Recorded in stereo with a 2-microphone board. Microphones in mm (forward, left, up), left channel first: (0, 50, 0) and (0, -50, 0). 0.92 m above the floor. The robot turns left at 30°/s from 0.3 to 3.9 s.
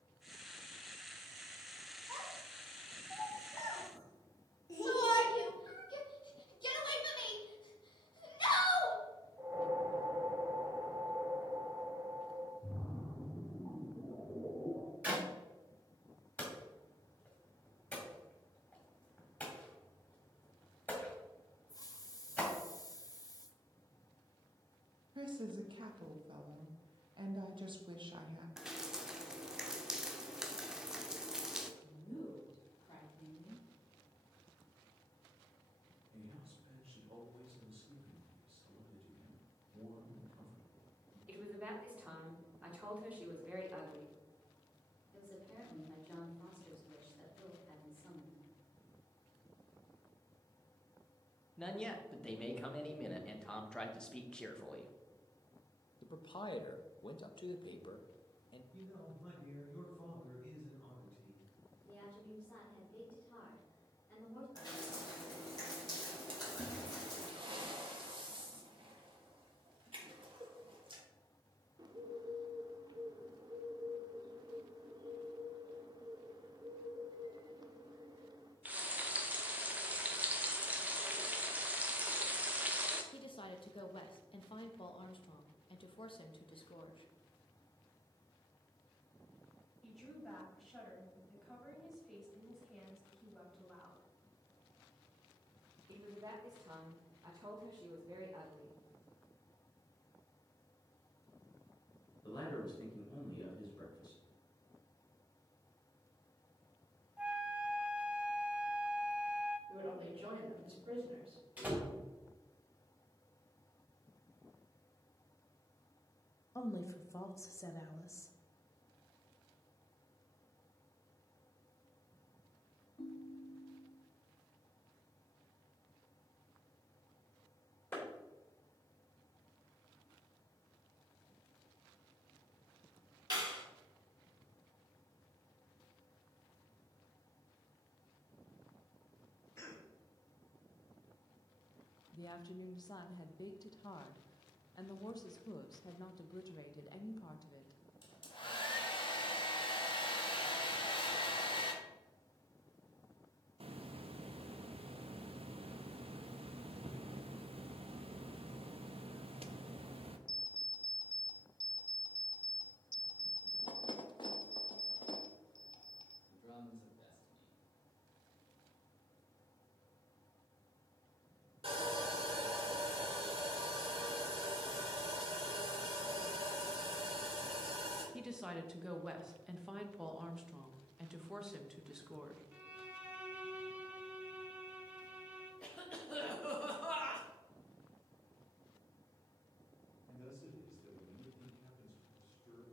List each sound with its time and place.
2.1 s a child speaking: 15° right (ahead or behind), 1.7 m; by 5.8 s 35° left (ahead or behind), 1.7 m
4.8 s a shout: 55° left (ahead or behind), 1.8 m
9.4 s a whoosh: 30° right (ahead or behind), 1.3 m
12.6 s a splash: 10° left (ahead or behind), 1.6 m
15.0 s a clap: 15° right (ahead or behind), 2.5 m
16.4 s hammering: 15° left (ahead or behind), 2.5 m
21.7 s a hiss: 40° left (ahead or behind), 0.5 m
25.1 s a woman speaking: 55° right (ahead or behind), 1.1 m
28.6 s dripping: 5° right (ahead or behind), 0.7 m
31.8 s a woman speaking: 50° left (ahead or behind), 2 m
36.1 s a man speaking: 85° right, 3 m
41.3 s a woman speaking: 15° right (ahead or behind), 2.0 m
45.1 s a woman speaking: 20° left (ahead or behind), 3 m
51.6 s a man speaking: 5° left (ahead or behind), 1.0 m
56.0 s a man speaking: 55° left (ahead or behind), 0.7 m
58.7 s a man speaking: 15° left (ahead or behind), 3.5 m
61.8 s a woman speaking: 20° left (ahead or behind), 3 m
64.5 s dripping: 45° left (ahead or behind), 3.5 m
66.3 s a splash: 60° right (ahead or behind), 1.8 m
71.8 s a bird: 45° right (ahead or behind), 0.7 m
78.7 s frying: 20° right (ahead or behind), 0.9 m
83.1 s a woman speaking: 60° left (ahead or behind), 0.9 m
89.8 s a woman speaking: 5° left (ahead or behind), 3 m
95.9 s a woman speaking: 40° right (ahead or behind), 1.2 m
102.2 s a man speaking: 50° left (ahead or behind), 3.5 m
107.2 s a flute: 10° right (ahead or behind), 0.5 m
109.7 s a woman speaking: 75° right (ahead or behind), 3 m
111.6 s a door slam: 15° right (ahead or behind), 2.5 m
116.5 s a woman speaking: 30° left (ahead or behind), 0.7 m
123.0 s a ringtone: 65° left (ahead or behind), 0.7 m
127.9 s a clap: 20° left (ahead or behind), 4 m
133.3 s a clap: 45° right (ahead or behind), 2 m
139.6 s a cough: 25° left (ahead or behind), 0.8 m
142.1 s a woman speaking: 40° left (ahead or behind), 0.7 m
148.0 s a hair dryer: 60° left (ahead or behind), 1.2 m
153.6 s a hiss: 75° right (ahead or behind), 0.5 m
160.3 s an alarm clock: 55° left (ahead or behind), 0.6 m
166.3 s a man speaking: 60° left (ahead or behind), 2.0 m
171.6 s sawing: 80° right, 2.5 m
178.1 s a woman speaking: 5° right (ahead or behind), 1.0 m
182.5 s a violin: 15° right (ahead or behind), 1.0 m
185.6 s a cough: 10° left (ahead or behind), 1.5 m
190.1 s a man speaking: 30° left (ahead or behind), 2.5 m